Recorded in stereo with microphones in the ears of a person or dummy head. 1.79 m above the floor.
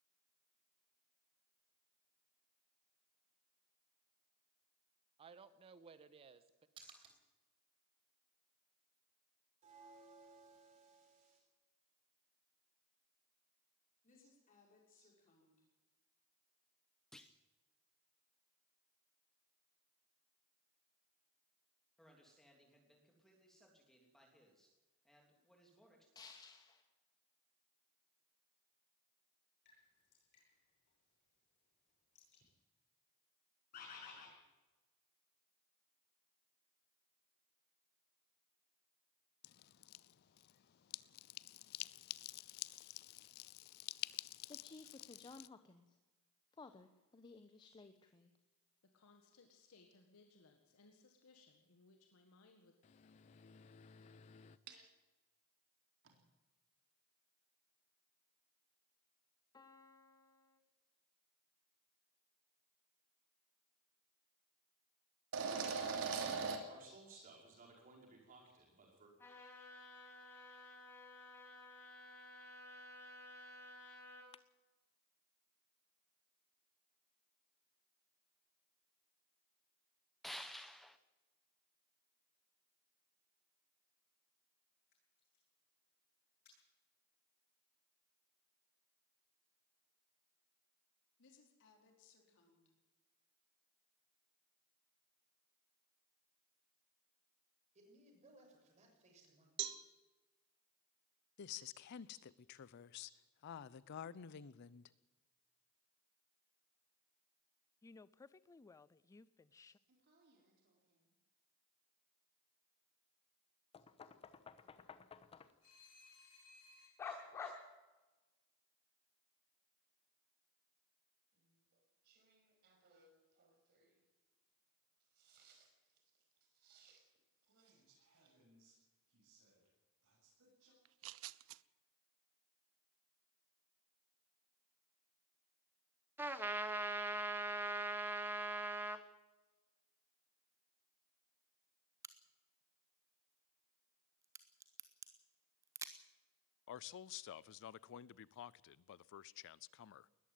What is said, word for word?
I don't know what it is, but... Missus Abbott succumbed. Her understanding had been completely subjugated by his, and what is more... The chief was Sir John Hawkins, father of the English slave trade. The constant state of vigilance and suspicion in which my mind was... Our soul stuff is not going to be pocketed by the first... Missus Abbott succumbed. It needed no effort for that face to wonder. This is Kent that we traverse. Ah, the Garden of England. You know perfectly well that you've been shot. And Pollyanna told him. Chewing apple part three. Great heavens, he said. That's the job. Our soul stuff is not a coin to be pocketed by the first chance comer.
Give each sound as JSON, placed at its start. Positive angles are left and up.
{"t": 5.2, "sound": "a woman speaking", "side_deg": -30, "distance_m": 1.0}
{"t": 6.8, "sound": "a splash", "side_deg": -30, "distance_m": 3.5}
{"t": 9.6, "sound": "a bell", "side_deg": -35, "distance_m": 3.0}
{"t": 14.0, "sound": "a woman speaking", "side_deg": 40, "distance_m": 6.0}
{"t": 17.1, "sound": "a clunk", "side_deg": 5, "distance_m": 0.7}
{"t": 22.0, "sound": "a man speaking", "side_deg": 5, "distance_m": 3.0}
{"t": 26.1, "sound": "a gunshot", "side_deg": 25, "distance_m": 3.0}
{"t": 29.6, "sound": "dripping", "side_deg": 55, "distance_m": 10.0}
{"t": 33.7, "sound": "a bird", "side_deg": 50, "distance_m": 5.0}
{"t": 39.4, "sound": "dripping", "side_deg": 60, "distance_m": 0.7}
{"t": 44.5, "sound": "a woman speaking", "side_deg": 25, "distance_m": 1.1}
{"t": 48.8, "sound": "a woman speaking", "side_deg": 75, "distance_m": 1.9}
{"t": 52.8, "sound": "a microwave", "side_deg": 40, "distance_m": 0.7}
{"t": 54.7, "sound": "a snare drum", "side_deg": -55, "distance_m": 3.0}
{"t": 56.0, "sound": "tape being pulled", "side_deg": -75, "distance_m": 4.0}
{"t": 59.5, "sound": "a piano", "side_deg": 20, "distance_m": 1.8}
{"t": 65.3, "sound": "a drill", "side_deg": -70, "distance_m": 2.5}
{"t": 66.7, "sound": "a man speaking", "side_deg": -45, "distance_m": 5.5}
{"t": 69.2, "sound": "a trumpet", "side_deg": 15, "distance_m": 6.0}
{"t": 74.3, "sound": "crushing", "side_deg": 25, "distance_m": 0.5}
{"t": 80.2, "sound": "a gunshot", "side_deg": 0, "distance_m": 0.9}
{"t": 84.9, "sound": "a camera shutter", "side_deg": 50, "distance_m": 9.5}
{"t": 91.2, "sound": "a woman speaking", "side_deg": 70, "distance_m": 4.0}
{"t": 97.8, "sound": "a man speaking", "side_deg": -40, "distance_m": 7.0}
{"t": 99.6, "sound": "a cowbell", "side_deg": -60, "distance_m": 1.0}
{"t": 101.4, "sound": "a woman speaking", "side_deg": 60, "distance_m": 0.8}
{"t": 107.8, "sound": "a woman speaking", "side_deg": 15, "distance_m": 0.5}
{"t": 109.9, "sound": "a woman speaking", "side_deg": -55, "distance_m": 4.0}
{"t": 113.7, "sound": "knocking", "side_deg": 30, "distance_m": 1.1}
{"t": 115.6, "sound": "a phone ringing", "side_deg": 80, "distance_m": 6.5}
{"t": 117.0, "sound": "a dog barking", "side_deg": 15, "distance_m": 1.5}
{"t": 121.3, "sound": "chewing", "side_deg": -55, "distance_m": 5.0}
{"t": 127.5, "sound": "a man speaking", "side_deg": -85, "distance_m": 8.5}
{"t": 130.8, "sound": "tearing paper", "side_deg": -75, "distance_m": 0.5}
{"t": 136.2, "sound": "a trumpet", "side_deg": -10, "distance_m": 1.0}
{"t": 142.0, "sound": "a crack", "side_deg": -15, "distance_m": 0.9}
{"t": 146.7, "sound": "a man speaking", "side_deg": 65, "distance_m": 0.5}